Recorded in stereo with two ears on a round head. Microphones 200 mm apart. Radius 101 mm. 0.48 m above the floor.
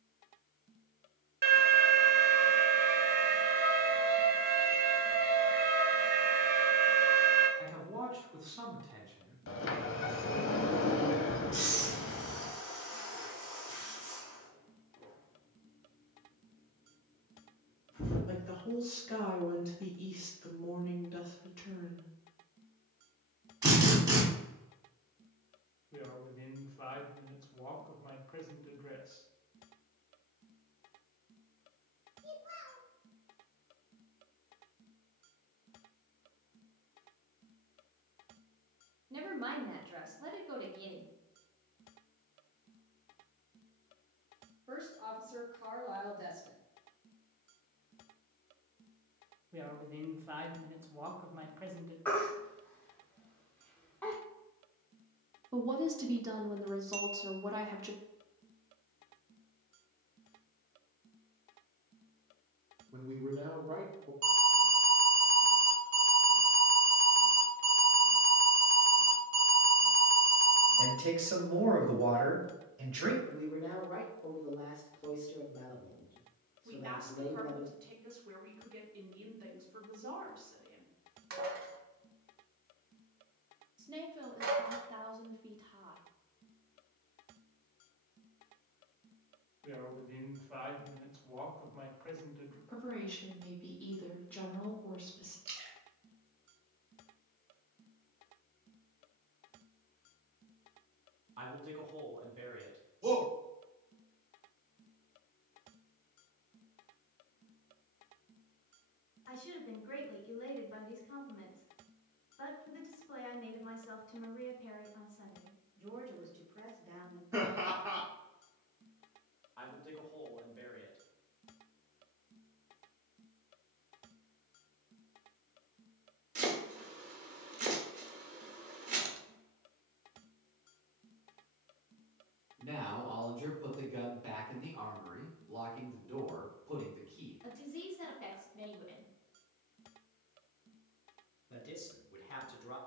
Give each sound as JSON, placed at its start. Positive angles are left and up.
{"t": 1.4, "sound": "an alarm", "side_deg": -45, "distance_m": 0.7}
{"t": 7.6, "sound": "a man speaking", "side_deg": -15, "distance_m": 1.6}
{"t": 9.5, "sound": "a sliding door", "side_deg": 60, "distance_m": 0.6}
{"t": 11.5, "sound": "breathing", "side_deg": 20, "distance_m": 2.0}
{"t": 18.3, "sound": "a woman speaking", "side_deg": 40, "distance_m": 2.0}
{"t": 23.6, "sound": "a drill", "side_deg": -15, "distance_m": 1.4}
{"t": 25.9, "sound": "a woman speaking", "side_deg": 20, "distance_m": 1.0}
{"t": 32.2, "sound": "a child speaking", "side_deg": -25, "distance_m": 1.1}
{"t": 39.1, "sound": "a woman speaking", "side_deg": -20, "distance_m": 0.9}
{"t": 44.7, "sound": "a woman speaking", "side_deg": -20, "distance_m": 0.9}
{"t": 49.5, "sound": "a woman speaking", "side_deg": -10, "distance_m": 0.9}
{"t": 52.0, "sound": "a baby crying", "side_deg": 5, "distance_m": 0.8}
{"t": 55.5, "sound": "a woman speaking", "side_deg": -15, "distance_m": 0.7}
{"t": 56.9, "sound": "a bell", "side_deg": -60, "distance_m": 0.9}
{"t": 62.9, "sound": "a man speaking", "side_deg": -25, "distance_m": 0.7}
{"t": 64.2, "sound": "an alarm", "side_deg": -65, "distance_m": 1.5}
{"t": 70.8, "sound": "a man speaking", "side_deg": -60, "distance_m": 1.7}
{"t": 73.2, "sound": "a man speaking", "side_deg": 20, "distance_m": 1.3}
{"t": 76.7, "sound": "a woman speaking", "side_deg": -40, "distance_m": 1.3}
{"t": 81.3, "sound": "dishes clattering", "side_deg": -45, "distance_m": 0.7}
{"t": 83.8, "sound": "a woman speaking", "side_deg": -20, "distance_m": 0.8}
{"t": 89.6, "sound": "a woman speaking", "side_deg": -5, "distance_m": 1.7}
{"t": 92.7, "sound": "a woman speaking", "side_deg": 5, "distance_m": 1.0}
{"t": 95.5, "sound": "a splash", "side_deg": -50, "distance_m": 1.1}
{"t": 101.4, "sound": "a man speaking", "side_deg": -30, "distance_m": 1.4}
{"t": 103.0, "sound": "a shout", "side_deg": -15, "distance_m": 1.9}
{"t": 109.3, "sound": "a woman speaking", "side_deg": 55, "distance_m": 1.4}
{"t": 115.8, "sound": "a woman speaking", "side_deg": -30, "distance_m": 1.3}
{"t": 117.3, "sound": "laughter", "side_deg": -10, "distance_m": 0.8}
{"t": 119.6, "sound": "a man speaking", "side_deg": 5, "distance_m": 1.4}
{"t": 126.3, "sound": "chopping", "side_deg": -35, "distance_m": 0.9}
{"t": 129.1, "sound": "typing on a keyboard", "side_deg": -65, "distance_m": 0.5}
{"t": 132.6, "sound": "a man speaking", "side_deg": -25, "distance_m": 1.8}
{"t": 137.4, "sound": "a woman speaking", "side_deg": 35, "distance_m": 1.4}
{"t": 141.5, "sound": "a man speaking", "side_deg": 45, "distance_m": 1.2}